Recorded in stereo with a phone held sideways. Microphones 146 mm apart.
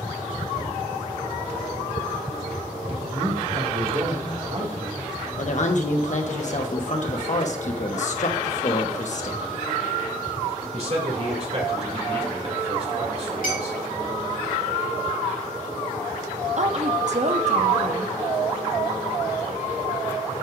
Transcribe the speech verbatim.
But Evangeline planted herself in front of the forest keeper and struck the floor with his stick. He said that he expected to be beaten in that first fight. Oh, I don't, Darling.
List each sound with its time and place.
2.9 s a man speaking: 45° right (ahead or behind), 1.9 m
5.4 s a woman speaking: 55° left (ahead or behind), 1.1 m
10.7 s a man speaking: 45° right (ahead or behind), 2 m
13.4 s a clink: 70° left (ahead or behind), 3.5 m
16.6 s a woman speaking: 50° right (ahead or behind), 0.8 m